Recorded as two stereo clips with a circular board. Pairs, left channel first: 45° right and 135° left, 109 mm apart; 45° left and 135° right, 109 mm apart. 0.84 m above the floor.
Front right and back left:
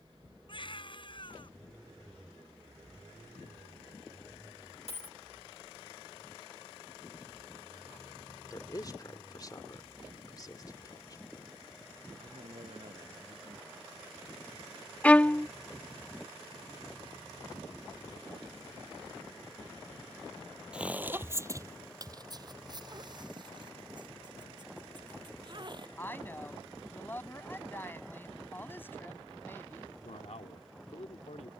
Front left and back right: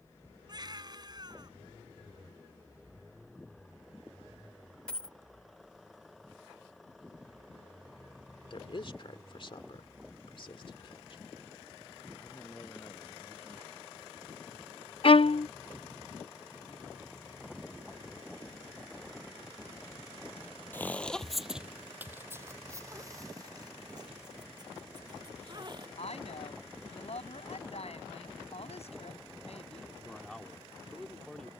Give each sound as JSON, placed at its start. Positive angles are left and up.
{"t": 0.5, "sound": "a baby crying", "azimuth_deg": -85}
{"t": 4.9, "sound": "a dropped coin", "azimuth_deg": -35}
{"t": 8.5, "sound": "a woman speaking", "azimuth_deg": 10}
{"t": 12.2, "sound": "a man speaking", "azimuth_deg": 110}
{"t": 15.0, "sound": "a violin", "azimuth_deg": 30}
{"t": 20.7, "sound": "footsteps", "azimuth_deg": 70}
{"t": 26.0, "sound": "a woman speaking", "azimuth_deg": 25}
{"t": 30.1, "sound": "a man speaking", "azimuth_deg": -40}